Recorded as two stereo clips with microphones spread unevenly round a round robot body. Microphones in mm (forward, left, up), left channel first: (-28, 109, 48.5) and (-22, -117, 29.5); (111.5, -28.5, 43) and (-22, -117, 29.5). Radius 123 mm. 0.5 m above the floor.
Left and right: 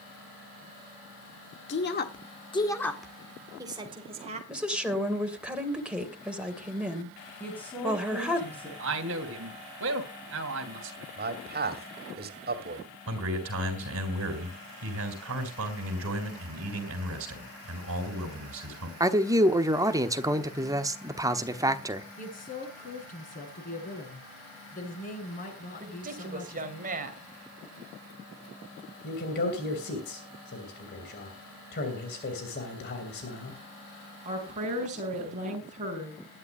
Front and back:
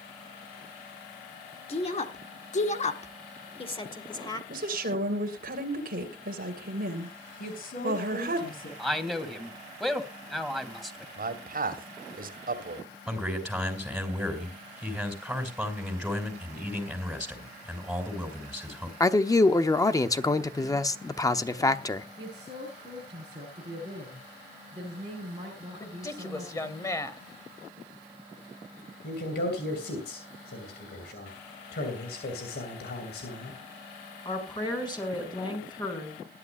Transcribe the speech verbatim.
Gee up, gee up, he said to his hat. Missus Sherwin was cutting the cake as I came in. Well, her husband. I know him. Well, now I must be. My path is upward. Hungry at times and weary, he has corresponding enjoyment in eating and resting, and all the wilderness is home. Either you or your audience are going to possess the positive factor. He had so proved himself to be a villain that his name might not be ridiculous so young man. You can go to your seats, said Mister Grimshaw, turning his face aside to hide a smile. Our prayers are at length heard.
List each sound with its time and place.
1.7 s a woman speaking: 80° left, 1.7 m; by 4.4 s 30° right, 3 m
4.5 s a woman speaking: 170° right, 2.5 m
7.4 s a woman speaking: 10° left, 5.5 m
8.8 s a man speaking: 55° right, 2.5 m
11.2 s a man speaking: 130° right, 2.5 m
13.1 s a man speaking: 60° right, 4 m
19.0 s a man speaking: 30° right, 1.0 m
22.2 s a woman speaking: 145° left, 7 m
25.8 s a woman speaking: 35° right, 2.5 m
29.0 s a man speaking: 45° left, 3 m
34.2 s a woman speaking: 30° right, 5.5 m